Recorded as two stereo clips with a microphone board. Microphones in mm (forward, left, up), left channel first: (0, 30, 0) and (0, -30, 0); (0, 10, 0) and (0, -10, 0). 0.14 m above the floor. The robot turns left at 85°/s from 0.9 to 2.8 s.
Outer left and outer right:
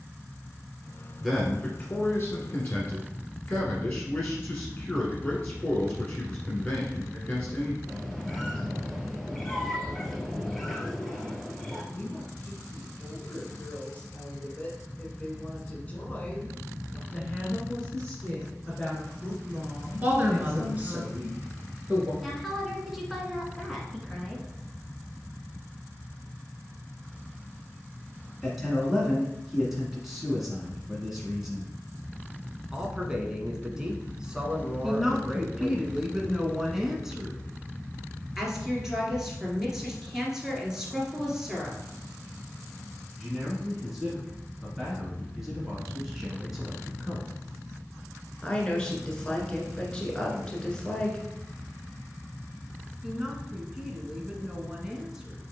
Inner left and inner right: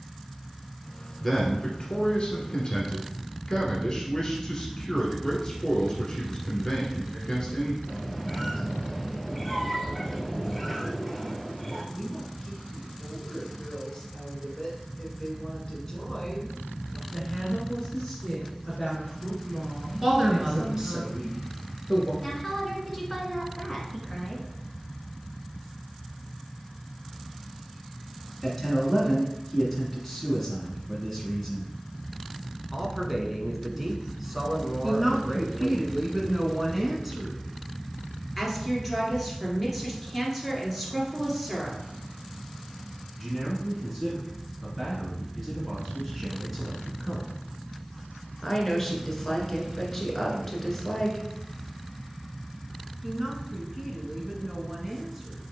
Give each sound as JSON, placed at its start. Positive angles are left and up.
{"t": 1.2, "sound": "a man speaking", "azimuth_deg": 170, "distance_m": 1.2}
{"t": 7.9, "sound": "a squeak", "side_deg": 5, "distance_m": 1.2}
{"t": 11.9, "sound": "a woman speaking", "side_deg": 25, "distance_m": 1.5}
{"t": 17.1, "sound": "a woman speaking", "side_deg": 15, "distance_m": 2.0}
{"t": 20.0, "sound": "a woman speaking", "side_deg": -30, "distance_m": 2.0}
{"t": 22.2, "sound": "a woman speaking", "side_deg": 0, "distance_m": 1.5}
{"t": 28.4, "sound": "a man speaking", "side_deg": 0, "distance_m": 1.5}
{"t": 32.7, "sound": "a man speaking", "side_deg": -15, "distance_m": 1.1}
{"t": 34.8, "sound": "a woman speaking", "side_deg": -5, "distance_m": 1.1}
{"t": 38.4, "sound": "a woman speaking", "side_deg": -5, "distance_m": 1.9}
{"t": 43.2, "sound": "a man speaking", "side_deg": -5, "distance_m": 1.3}
{"t": 48.4, "sound": "a woman speaking", "side_deg": 15, "distance_m": 1.5}
{"t": 53.0, "sound": "a woman speaking", "side_deg": -10, "distance_m": 1.1}